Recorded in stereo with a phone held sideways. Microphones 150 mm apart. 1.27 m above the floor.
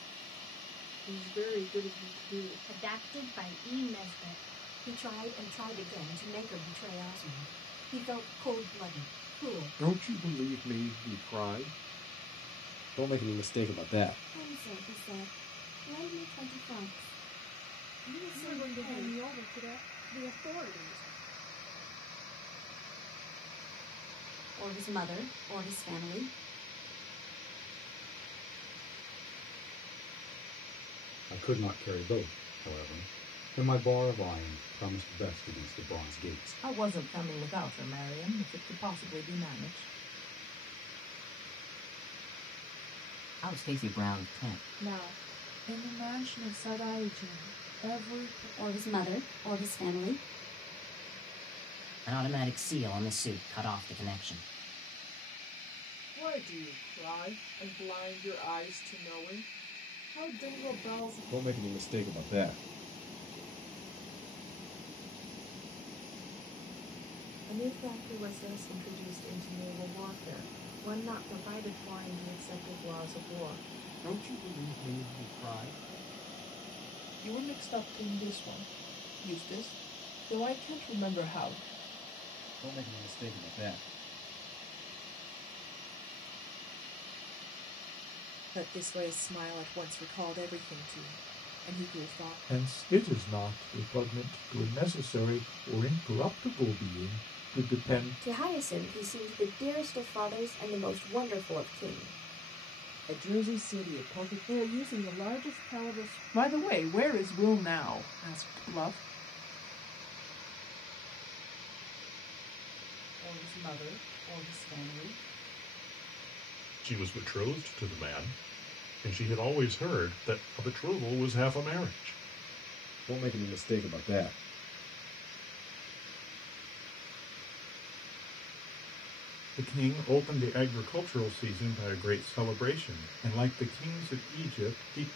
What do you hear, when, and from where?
1.1 s a woman speaking: 55° right (ahead or behind), 1.2 m
2.7 s a woman speaking: 5° right (ahead or behind), 1.2 m
4.9 s a woman speaking: 10° right (ahead or behind), 1.4 m
9.8 s a man speaking: 15° right (ahead or behind), 0.6 m
13.0 s a man speaking: 45° left (ahead or behind), 0.5 m
14.3 s a woman speaking: 25° left (ahead or behind), 0.8 m
18.3 s a woman speaking: 65° right (ahead or behind), 0.9 m
24.6 s a woman speaking: 25° right (ahead or behind), 1.1 m
31.3 s a man speaking: 85° left, 0.7 m
36.6 s a woman speaking: 10° right (ahead or behind), 1.1 m
43.4 s a man speaking: 10° left (ahead or behind), 1.5 m
44.8 s a woman speaking: 50° right (ahead or behind), 1.4 m
48.6 s a woman speaking: 30° left (ahead or behind), 1.1 m
52.1 s a man speaking: centre (ahead or behind), 1.0 m
56.2 s a woman speaking: 40° left (ahead or behind), 0.6 m
61.3 s a man speaking: 45° right (ahead or behind), 0.8 m
67.5 s a woman speaking: 25° right (ahead or behind), 1.2 m
74.0 s a man speaking: centre (ahead or behind), 1.0 m
77.2 s a woman speaking: 65° left (ahead or behind), 0.8 m
82.6 s a man speaking: 70° right (ahead or behind), 1.0 m
88.5 s a woman speaking: 65° right (ahead or behind), 0.7 m
92.5 s a man speaking: 25° left (ahead or behind), 0.9 m
98.2 s a woman speaking: 20° right (ahead or behind), 0.7 m
103.1 s a woman speaking: 30° right (ahead or behind), 0.8 m
104.5 s a woman speaking: 5° left (ahead or behind), 0.7 m
106.3 s a woman speaking: 15° left (ahead or behind), 0.6 m
113.2 s a woman speaking: 5° left (ahead or behind), 1.4 m
116.8 s a man speaking: 5° left (ahead or behind), 1.1 m
123.1 s a man speaking: 20° left (ahead or behind), 0.5 m
129.6 s a man speaking: 10° left (ahead or behind), 1.1 m